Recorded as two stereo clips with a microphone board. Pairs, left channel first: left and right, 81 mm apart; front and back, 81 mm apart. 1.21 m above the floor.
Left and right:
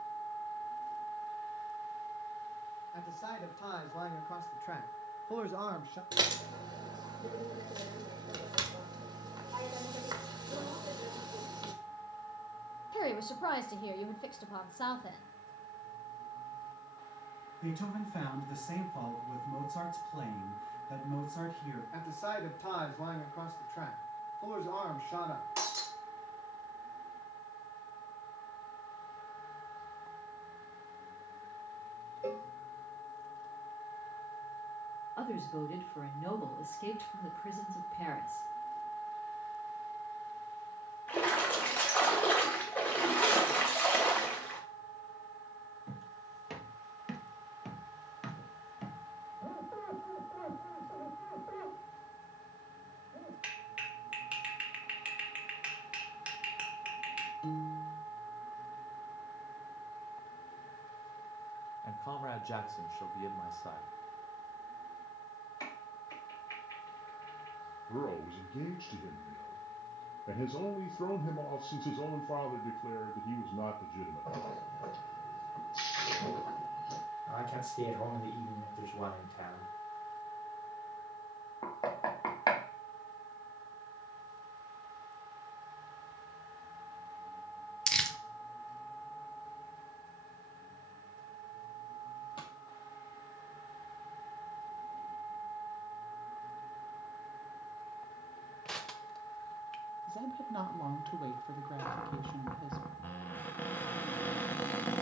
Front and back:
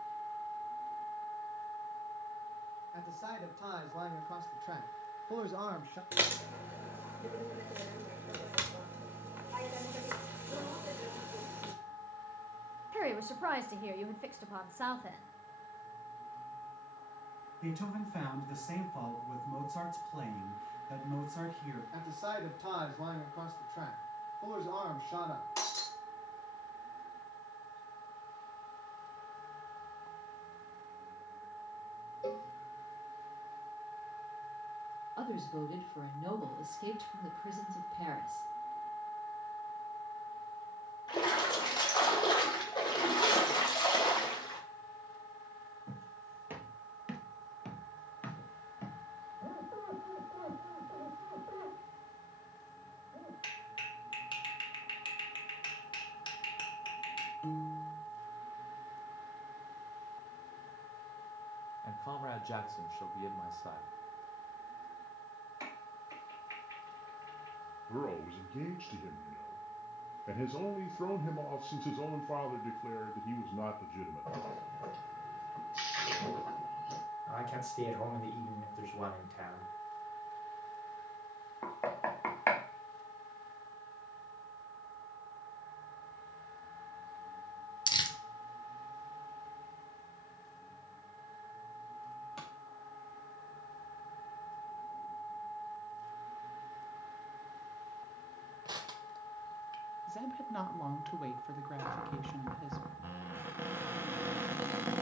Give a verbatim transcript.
At the sight of ties lying across the track, Fuller's arm shut. Harry was surprised to hear you had fixed upon Southend. Beethoven found the same fault with Mozart's playing that Mozart here. At the sight of ties lying across the track, Fuller's arm shot up. Others voted for a noble escaped from the prisons of Paris. And Comrade Jackson shall be at my side. Earl was engaged to him, you know, and has only thrown him off since his own father declared that he was not legitimate. I can't stay at home in the evening if there's one in town. Zeb had not long to wait for the gratification of his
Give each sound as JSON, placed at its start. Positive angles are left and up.
{"t": 2.9, "sound": "a man speaking", "azimuth_deg": 130, "distance_m": 2.0}
{"t": 6.1, "sound": "dishes clattering", "azimuth_deg": -115, "distance_m": 1.0}
{"t": 12.9, "sound": "a woman speaking", "azimuth_deg": 115, "distance_m": 0.9}
{"t": 17.6, "sound": "a man speaking", "azimuth_deg": 90, "distance_m": 4.5}
{"t": 21.9, "sound": "a man speaking", "azimuth_deg": 145, "distance_m": 2.5}
{"t": 25.6, "sound": "breaking glass", "azimuth_deg": -40, "distance_m": 1.9}
{"t": 32.2, "sound": "a cowbell", "azimuth_deg": -35, "distance_m": 0.8}
{"t": 35.2, "sound": "a woman speaking", "azimuth_deg": 155, "distance_m": 2.0}
{"t": 41.1, "sound": "a splash", "azimuth_deg": 20, "distance_m": 1.8}
{"t": 45.9, "sound": "footsteps", "azimuth_deg": -175, "distance_m": 1.4}
{"t": 49.4, "sound": "a squeak", "azimuth_deg": 165, "distance_m": 2.5}
{"t": 53.4, "sound": "a clap", "azimuth_deg": -15, "distance_m": 1.6}
{"t": 57.4, "sound": "a piano", "azimuth_deg": 65, "distance_m": 0.6}
{"t": 61.8, "sound": "a man speaking", "azimuth_deg": 40, "distance_m": 1.2}
{"t": 65.6, "sound": "a crack", "azimuth_deg": 135, "distance_m": 2.5}
{"t": 67.9, "sound": "a man speaking", "azimuth_deg": 75, "distance_m": 0.9}
{"t": 74.2, "sound": "a splash", "azimuth_deg": 110, "distance_m": 3.5}
{"t": 77.3, "sound": "a man speaking", "azimuth_deg": 90, "distance_m": 3.0}
{"t": 81.6, "sound": "knocking", "azimuth_deg": 60, "distance_m": 1.1}
{"t": 87.9, "sound": "crumpling", "azimuth_deg": 10, "distance_m": 0.7}
{"t": 92.4, "sound": "a pop", "azimuth_deg": 85, "distance_m": 2.5}
{"t": 98.7, "sound": "crushing", "azimuth_deg": 175, "distance_m": 0.8}
{"t": 100.1, "sound": "a woman speaking", "azimuth_deg": -90, "distance_m": 0.9}
{"t": 101.8, "sound": "a cupboard door", "azimuth_deg": 135, "distance_m": 0.6}